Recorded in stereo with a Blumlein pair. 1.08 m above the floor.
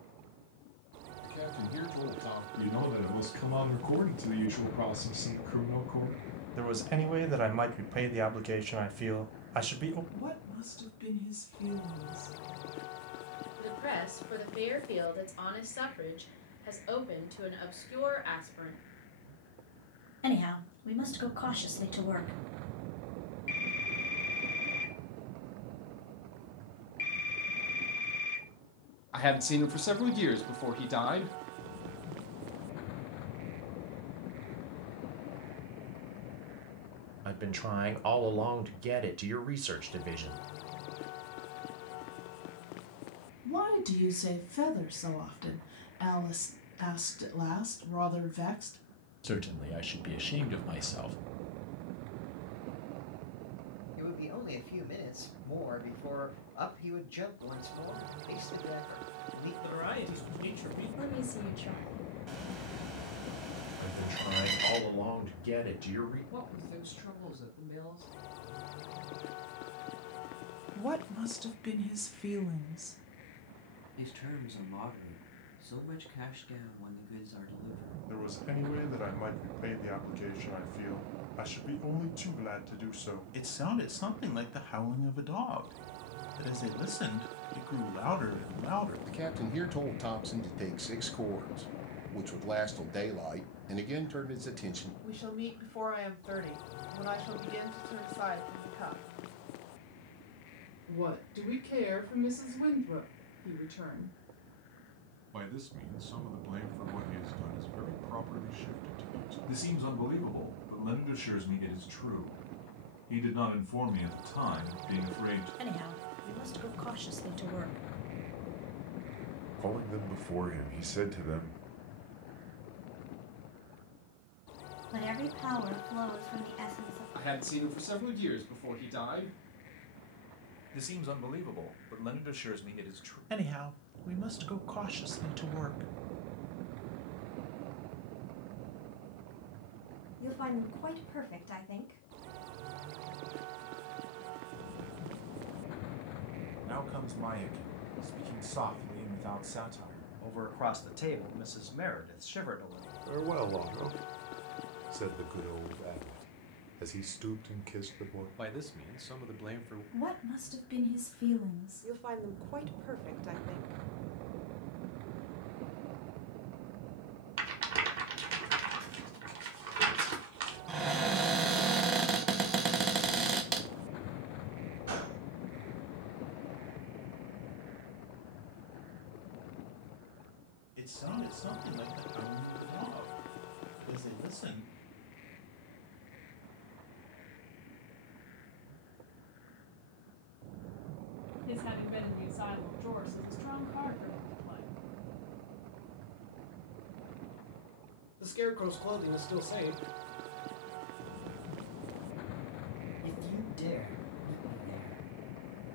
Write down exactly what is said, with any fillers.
Captain, here, Volkov. You know that it must come on according to the usual process in the criminal court. There was any way that I might repay the obligation I feel I should be... Oh. What must have been his feelings? The press for the fair field that's honest suffrage has opened to an obscure aspirant. Anyhow, we must go cautiously to work. I hadn't seen him for several years before he died. I've been trying all along to get it to your research division. Why do you say feather so often? Alice asked at last, rather vexed. Certainly, I should be ashamed of myself. It would be only a few minutes more before up he would jump once more, face the dagger, meet the varieties of nature. Let me see you try. I've been trying all along to get it to your re- What with those troubles at the mills? What must have been his feelings? These terms are moderate. So much cash down when the goods are delivered. There was any way that I might repay the obligation I feel. I should be only too glad to do so. It sounded something like the howling of a dog. But as they listened, it grew louder and louder. The captain here told Thompson to take six cords, which would last till daylight, and again turned his attention. We shall meet before I am thirty, when I shall begin to turn aside from the cup. What do we care for Missus Winthrop? He returned. By this means, some of the blame for what he has done is very properly shifted to you. This seems unbelievable, but Leonard assures me it is true. He did not inform me at the time, being afraid... Anyhow, we must go cautiously to work. Calling them before him, he said to them, But every power flows from the essence of... I hadn't seen him for several years before he died. This seems unbelievable, but Leonard assures me it is true. Anyhow, we must go cautiously to work. You'll find them quite perfect, I think. Now comes Mayake, speaking softly and without satire. Over across the table, Missus Meredith shivered a little. Farewell, Otto, said the good old abbot, as he stooped and kissed the boy. By this means, some of the blame for... What must have been his feelings? You'll find them quite perfect, I think. It sounded something like the howling of a dog. As they listened, his having been in the asylum of Jorce is a strong card for him to play. The Scarecrow's clothing is still safe. If you dare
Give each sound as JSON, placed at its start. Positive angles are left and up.
{"t": 1.2, "sound": "a man speaking", "azimuth_deg": 70, "distance_m": 0.9}
{"t": 2.6, "sound": "a man speaking", "azimuth_deg": 60, "distance_m": 0.8}
{"t": 6.6, "sound": "a man speaking", "azimuth_deg": -30, "distance_m": 0.6}
{"t": 10.1, "sound": "a woman speaking", "azimuth_deg": 70, "distance_m": 1.1}
{"t": 13.6, "sound": "a woman speaking", "azimuth_deg": 65, "distance_m": 0.6}
{"t": 20.2, "sound": "a woman speaking", "azimuth_deg": 70, "distance_m": 0.8}
{"t": 23.5, "sound": "a phone ringing", "azimuth_deg": 60, "distance_m": 0.9}
{"t": 29.1, "sound": "a man speaking", "azimuth_deg": 30, "distance_m": 0.6}
{"t": 37.2, "sound": "a man speaking", "azimuth_deg": -40, "distance_m": 0.6}
{"t": 43.5, "sound": "a woman speaking", "azimuth_deg": 65, "distance_m": 0.9}
{"t": 49.2, "sound": "a man speaking", "azimuth_deg": 25, "distance_m": 0.5}
{"t": 54.0, "sound": "a man speaking", "azimuth_deg": 65, "distance_m": 0.7}
{"t": 59.6, "sound": "a man speaking", "azimuth_deg": 65, "distance_m": 0.8}
{"t": 61.0, "sound": "a woman speaking", "azimuth_deg": 55, "distance_m": 0.6}
{"t": 62.3, "sound": "a bird", "azimuth_deg": -25, "distance_m": 0.6}
{"t": 63.8, "sound": "a man speaking", "azimuth_deg": 70, "distance_m": 0.7}
{"t": 66.3, "sound": "a woman speaking", "azimuth_deg": 65, "distance_m": 1.0}
{"t": 70.8, "sound": "a woman speaking", "azimuth_deg": 5, "distance_m": 0.5}
{"t": 74.0, "sound": "a man speaking", "azimuth_deg": 55, "distance_m": 0.8}
{"t": 78.1, "sound": "a man speaking", "azimuth_deg": 40, "distance_m": 0.6}
{"t": 83.3, "sound": "a man speaking", "azimuth_deg": 35, "distance_m": 0.6}
{"t": 89.1, "sound": "a man speaking", "azimuth_deg": -5, "distance_m": 0.5}
{"t": 95.0, "sound": "a woman speaking", "azimuth_deg": 50, "distance_m": 0.6}
{"t": 100.9, "sound": "a woman speaking", "azimuth_deg": 65, "distance_m": 0.6}
{"t": 105.3, "sound": "a man speaking", "azimuth_deg": -35, "distance_m": 0.7}
{"t": 109.5, "sound": "a man speaking", "azimuth_deg": 60, "distance_m": 0.8}
{"t": 115.6, "sound": "a woman speaking", "azimuth_deg": -30, "distance_m": 0.5}
{"t": 119.6, "sound": "a man speaking", "azimuth_deg": -35, "distance_m": 0.5}
{"t": 124.9, "sound": "a woman speaking", "azimuth_deg": 40, "distance_m": 0.7}
{"t": 127.1, "sound": "a man speaking", "azimuth_deg": 70, "distance_m": 1.1}
{"t": 130.7, "sound": "a man speaking", "azimuth_deg": 45, "distance_m": 0.6}
{"t": 133.3, "sound": "a woman speaking", "azimuth_deg": -20, "distance_m": 0.6}
{"t": 140.2, "sound": "a woman speaking", "azimuth_deg": 65, "distance_m": 1.0}
{"t": 146.7, "sound": "a man speaking", "azimuth_deg": -40, "distance_m": 0.7}
{"t": 150.2, "sound": "a man speaking", "azimuth_deg": 50, "distance_m": 0.7}
{"t": 153.1, "sound": "a man speaking", "azimuth_deg": -45, "distance_m": 0.5}
{"t": 158.4, "sound": "a man speaking", "azimuth_deg": 0, "distance_m": 0.5}
{"t": 159.9, "sound": "a woman speaking", "azimuth_deg": 45, "distance_m": 0.7}
{"t": 161.8, "sound": "a woman speaking", "azimuth_deg": -40, "distance_m": 0.5}
{"t": 167.4, "sound": "a rattle", "azimuth_deg": -55, "distance_m": 0.6}
{"t": 170.7, "sound": "a cupboard door", "azimuth_deg": -20, "distance_m": 0.6}
{"t": 174.9, "sound": "a gunshot", "azimuth_deg": -65, "distance_m": 0.5}
{"t": 180.8, "sound": "a man speaking", "azimuth_deg": 65, "distance_m": 0.7}
{"t": 191.5, "sound": "a woman speaking", "azimuth_deg": 65, "distance_m": 0.9}
{"t": 198.2, "sound": "a man speaking", "azimuth_deg": 70, "distance_m": 0.6}
{"t": 203.0, "sound": "a man speaking", "azimuth_deg": 60, "distance_m": 0.9}